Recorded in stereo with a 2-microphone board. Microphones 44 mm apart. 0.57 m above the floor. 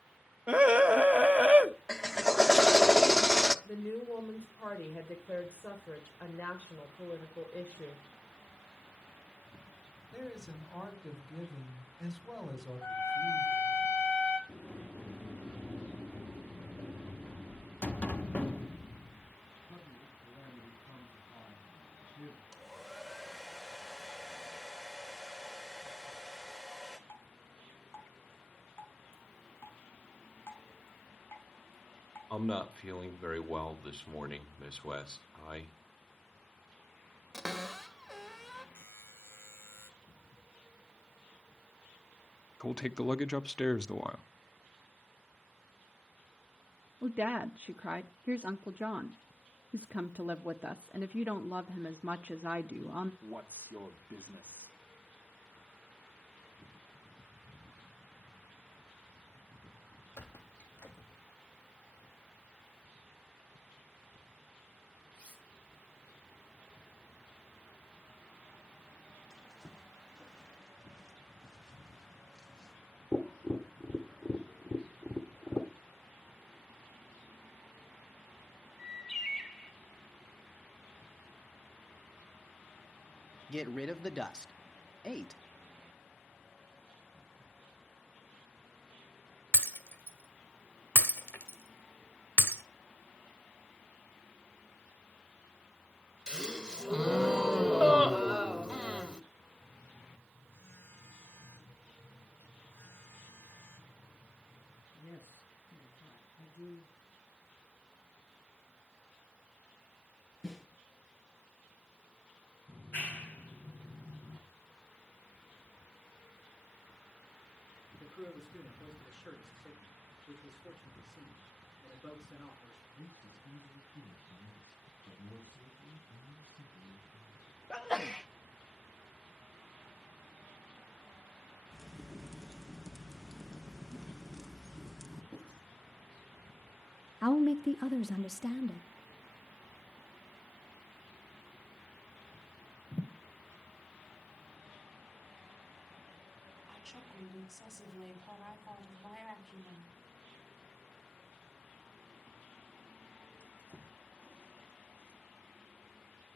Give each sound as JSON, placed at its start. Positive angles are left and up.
{"t": 0.5, "sound": "a scream", "side_deg": -30, "distance_m": 0.8}
{"t": 1.9, "sound": "a drill", "side_deg": -5, "distance_m": 0.9}
{"t": 3.6, "sound": "a woman speaking", "side_deg": 40, "distance_m": 1.8}
{"t": 10.1, "sound": "a man speaking", "side_deg": 5, "distance_m": 4.0}
{"t": 12.8, "sound": "a trumpet", "side_deg": 40, "distance_m": 3.5}
{"t": 14.5, "sound": "a sliding door", "side_deg": 35, "distance_m": 0.9}
{"t": 19.7, "sound": "a man speaking", "side_deg": 40, "distance_m": 4.5}
{"t": 22.5, "sound": "a hair dryer", "side_deg": 5, "distance_m": 2.5}
{"t": 27.1, "sound": "dripping", "side_deg": 85, "distance_m": 3.0}
{"t": 32.3, "sound": "a man speaking", "side_deg": 20, "distance_m": 1.3}
{"t": 37.3, "sound": "a cupboard door", "side_deg": 0, "distance_m": 1.7}
{"t": 38.8, "sound": "a buzzer", "side_deg": 70, "distance_m": 3.0}
{"t": 42.6, "sound": "a man speaking", "side_deg": 20, "distance_m": 0.6}
{"t": 47.0, "sound": "a woman speaking", "side_deg": -30, "distance_m": 0.6}
{"t": 53.2, "sound": "a man speaking", "side_deg": -45, "distance_m": 1.0}
{"t": 60.2, "sound": "a squeak", "side_deg": 80, "distance_m": 3.0}
{"t": 65.1, "sound": "cutlery clinking", "side_deg": 40, "distance_m": 5.5}
{"t": 69.3, "sound": "a drawer", "side_deg": 15, "distance_m": 7.0}
{"t": 73.1, "sound": "tapping", "side_deg": 40, "distance_m": 1.0}
{"t": 78.8, "sound": "a bird", "side_deg": 15, "distance_m": 2.5}
{"t": 83.5, "sound": "a man speaking", "side_deg": 20, "distance_m": 0.7}
{"t": 89.5, "sound": "breaking glass", "side_deg": 60, "distance_m": 1.6}
{"t": 96.3, "sound": "a gasp", "side_deg": -20, "distance_m": 0.8}
{"t": 99.6, "sound": "a phone buzzing", "side_deg": 70, "distance_m": 4.0}
{"t": 104.9, "sound": "a woman speaking", "side_deg": 55, "distance_m": 4.5}
{"t": 110.4, "sound": "a snare drum", "side_deg": 5, "distance_m": 7.5}
{"t": 112.7, "sound": "a clap", "side_deg": 50, "distance_m": 9.0}
{"t": 118.0, "sound": "a man speaking", "side_deg": 20, "distance_m": 8.5}
{"t": 122.9, "sound": "a man speaking", "side_deg": 40, "distance_m": 3.5}
{"t": 127.7, "sound": "a sneeze", "side_deg": 20, "distance_m": 0.7}
{"t": 131.7, "sound": "a crack", "side_deg": -10, "distance_m": 0.8}
{"t": 135.3, "sound": "writing", "side_deg": 25, "distance_m": 6.5}
{"t": 137.2, "sound": "a woman speaking", "side_deg": 5, "distance_m": 0.6}
{"t": 142.9, "sound": "a thud", "side_deg": 30, "distance_m": 0.7}
{"t": 146.7, "sound": "a woman speaking", "side_deg": 5, "distance_m": 3.5}
{"t": 153.4, "sound": "a drawer", "side_deg": 50, "distance_m": 8.0}